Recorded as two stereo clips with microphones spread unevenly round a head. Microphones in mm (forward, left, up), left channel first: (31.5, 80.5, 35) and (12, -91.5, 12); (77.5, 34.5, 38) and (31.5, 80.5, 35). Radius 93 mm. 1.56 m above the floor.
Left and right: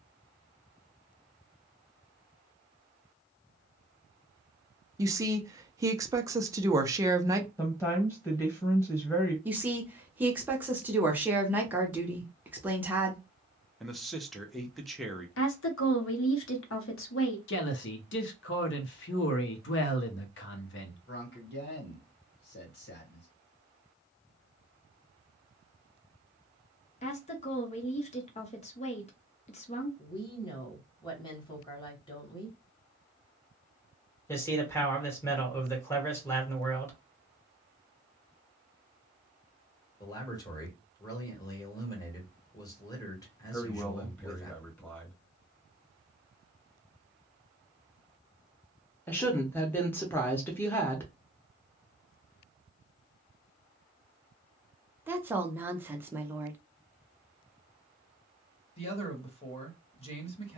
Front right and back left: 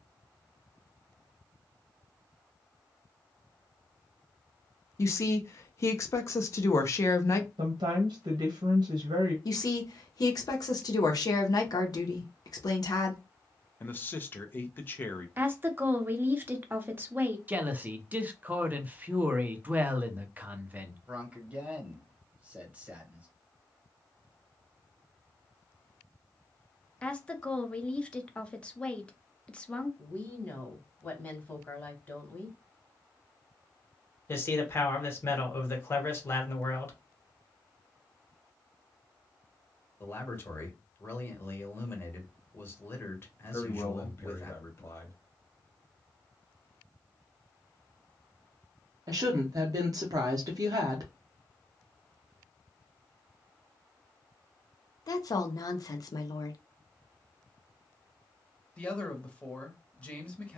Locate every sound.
5.0 s a woman speaking: 20° right, 0.5 m
7.6 s a woman speaking: 160° left, 0.9 m
9.4 s a woman speaking: 15° right, 0.8 m
13.8 s a man speaking: straight ahead, 0.6 m
15.4 s a woman speaking: 75° left, 0.9 m
17.5 s a man speaking: 70° left, 0.8 m
21.1 s a man speaking: 65° left, 1.3 m
27.0 s a woman speaking: 30° left, 0.8 m
30.0 s a woman speaking: 20° left, 1.3 m
34.3 s a man speaking: 10° left, 1.2 m
40.0 s a man speaking: 10° left, 1.2 m
43.5 s a man speaking: 5° left, 1.4 m
49.1 s a woman speaking: 150° left, 0.6 m
55.1 s a woman speaking: 15° right, 0.7 m
58.8 s a man speaking: 25° left, 1.2 m